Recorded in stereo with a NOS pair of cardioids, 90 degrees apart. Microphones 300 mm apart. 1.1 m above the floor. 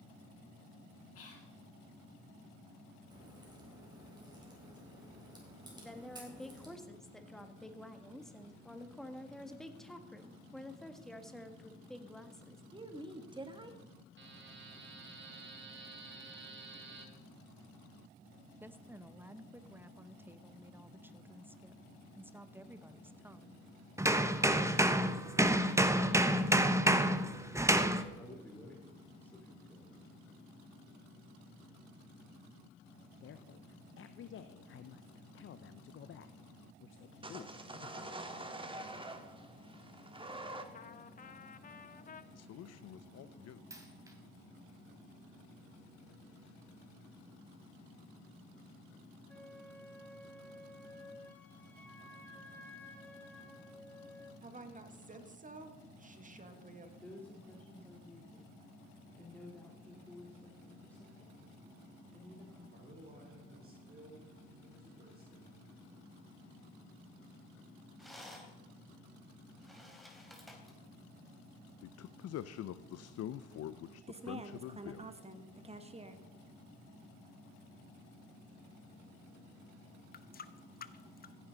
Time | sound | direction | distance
1.1 | whispering | 55° left | 3 m
3.1 | a crack | 15° right | 4 m
5.8 | a woman speaking | straight ahead | 1.6 m
12.7 | a woman speaking | 15° right | 1.4 m
14.2 | a buzzer | 40° right | 3 m
18.6 | a woman speaking | 5° right | 0.8 m
24.0 | hammering | 10° right | 0.9 m
28.1 | a man speaking | 5° left | 4 m
33.2 | a woman speaking | 50° left | 0.7 m
37.2 | sawing | 20° right | 1.5 m
40.7 | a trumpet | 30° left | 0.8 m
42.3 | a man speaking | 65° left | 0.9 m
43.7 | a dropped coin | 10° right | 2.5 m
49.3 | a flute | 5° left | 2.5 m
54.4 | a woman speaking | 30° right | 1.9 m
57.0 | a woman speaking | 5° left | 2 m
62.7 | a man speaking | 35° right | 3.5 m
68.0 | a rattle | straight ahead | 3 m
71.8 | a man speaking | 60° left | 0.6 m
74.1 | a woman speaking | 20° right | 1.5 m
80.1 | a running tap | 35° left | 0.8 m